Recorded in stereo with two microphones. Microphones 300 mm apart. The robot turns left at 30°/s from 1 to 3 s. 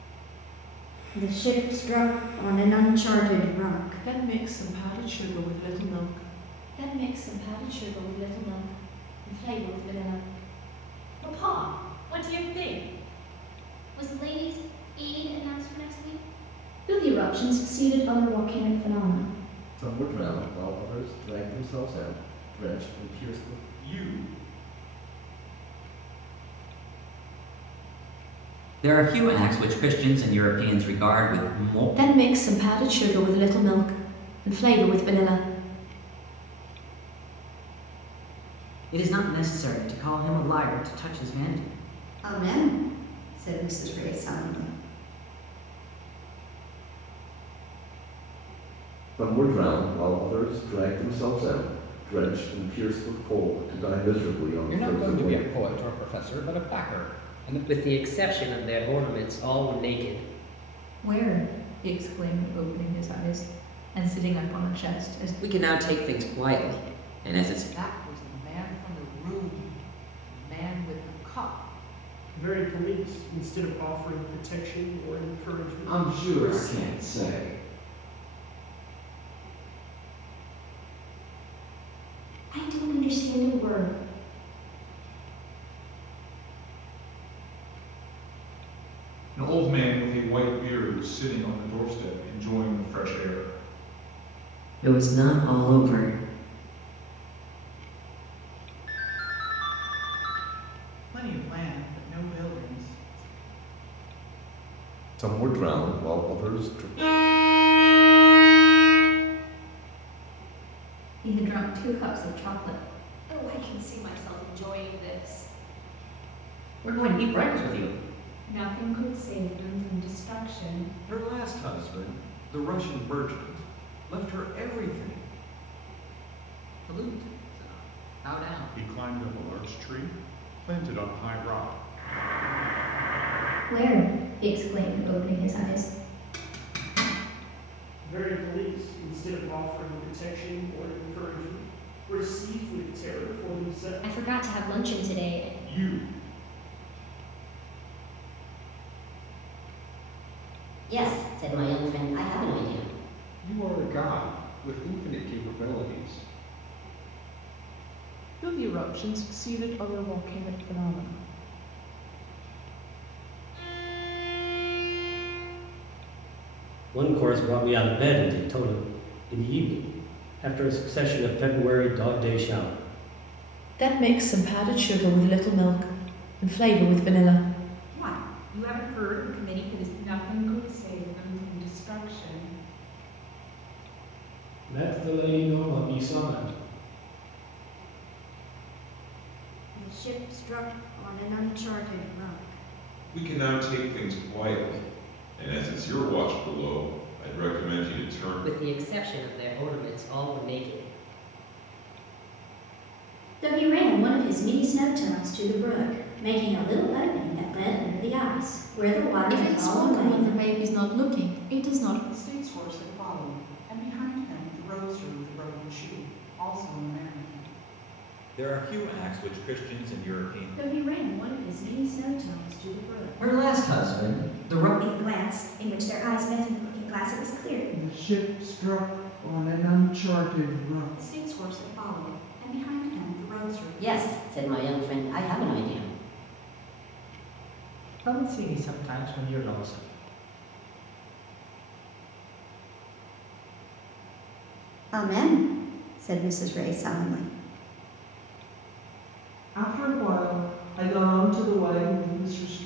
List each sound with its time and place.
1.1 s a woman speaking: 170° left, 0.5 m; by 4.0 s 115° left, 0.5 m
4.0 s a woman speaking: 65° left (ahead or behind), 0.5 m
6.8 s a woman speaking: 20° right (ahead or behind), 2 m
11.2 s a woman speaking: 30° left (ahead or behind), 1.4 m
14.0 s a woman speaking: 85° right, 1.2 m
16.9 s a woman speaking: 30° right (ahead or behind), 0.8 m
19.8 s a man speaking: 70° right (ahead or behind), 1.5 m
23.8 s a man speaking: 10° right (ahead or behind), 2.0 m
28.8 s a man speaking: 65° right (ahead or behind), 0.6 m
32.0 s a woman speaking: 55° right (ahead or behind), 0.7 m
38.9 s a man speaking: 55° left (ahead or behind), 0.7 m
42.2 s a woman speaking: 75° right (ahead or behind), 1.2 m
49.2 s a man speaking: centre (ahead or behind), 1.6 m
54.7 s a man speaking: 20° left (ahead or behind), 0.6 m
57.7 s a man speaking: 30° left (ahead or behind), 0.6 m
61.0 s a woman speaking: 80° right, 0.7 m
65.4 s a man speaking: 40° right (ahead or behind), 0.5 m
67.7 s a woman speaking: centre (ahead or behind), 0.9 m
72.3 s a man speaking: 75° left (ahead or behind), 0.9 m
75.9 s a woman speaking: 20° left (ahead or behind), 2 m
82.5 s a woman speaking: 75° left (ahead or behind), 1.1 m
89.4 s a man speaking: 65° right (ahead or behind), 1.4 m
94.8 s a man speaking: 50° left (ahead or behind), 0.8 m
98.9 s a ringtone: 60° left (ahead or behind), 0.6 m
101.1 s a woman speaking: 40° right (ahead or behind), 1.2 m
105.2 s a man speaking: centre (ahead or behind), 0.7 m
107.0 s a violin: 25° left (ahead or behind), 1.1 m
111.2 s a woman speaking: 80° right, 1.5 m
113.3 s a woman speaking: 70° right (ahead or behind), 0.9 m
116.8 s a man speaking: 25° right (ahead or behind), 1.0 m
118.5 s a woman speaking: 70° left (ahead or behind), 1.1 m
121.1 s a man speaking: 5° right (ahead or behind), 1.7 m
126.9 s a man speaking: 50° right (ahead or behind), 0.7 m
128.8 s a man speaking: 40° right (ahead or behind), 0.6 m
132.0 s boiling: 55° right (ahead or behind), 2 m
133.7 s a woman speaking: 85° right, 1.4 m
136.3 s a zipper: 45° left (ahead or behind), 0.7 m
138.0 s a man speaking: 25° left (ahead or behind), 1.4 m
144.0 s a woman speaking: 20° left (ahead or behind), 0.7 m
145.6 s a man speaking: 25° right (ahead or behind), 1.4 m
150.9 s a woman speaking: 40° right (ahead or behind), 2.0 m
153.4 s a man speaking: 45° left (ahead or behind), 0.9 m
158.4 s a woman speaking: 10° left (ahead or behind), 0.5 m
163.5 s a violin: 45° left (ahead or behind), 1.5 m
166.9 s a man speaking: 15° right (ahead or behind), 0.8 m
173.8 s a woman speaking: 25° left (ahead or behind), 0.5 m
177.9 s a woman speaking: 50° right (ahead or behind), 0.8 m
180.0 s a woman speaking: 35° right (ahead or behind), 1.5 m
184.7 s a man speaking: 45° right (ahead or behind), 1.7 m
189.8 s a woman speaking: 55° left (ahead or behind), 0.5 m
193.1 s a man speaking: 30° left (ahead or behind), 1.4 m
198.4 s a man speaking: 55° right (ahead or behind), 0.9 m
203.4 s a woman speaking: 40° right (ahead or behind), 2.0 m
209.3 s a woman speaking: 65° right (ahead or behind), 0.6 m
212.1 s a woman speaking: 10° left (ahead or behind), 1.8 m
218.4 s a man speaking: 25° left (ahead or behind), 0.6 m
220.6 s a woman speaking: 60° right (ahead or behind), 0.7 m
223.2 s a man speaking: 80° right, 1.5 m
224.8 s a woman speaking: 25° right (ahead or behind), 1.4 m
227.7 s a woman speaking: 45° right (ahead or behind), 0.8 m
231.0 s a woman speaking: 65° right (ahead or behind), 1.4 m
233.8 s a woman speaking: 5° left (ahead or behind), 1.3 m
238.1 s a man speaking: 50° right (ahead or behind), 1.0 m
244.9 s a woman speaking: 10° right (ahead or behind), 0.7 m
249.6 s a woman speaking: 45° right (ahead or behind), 1.3 m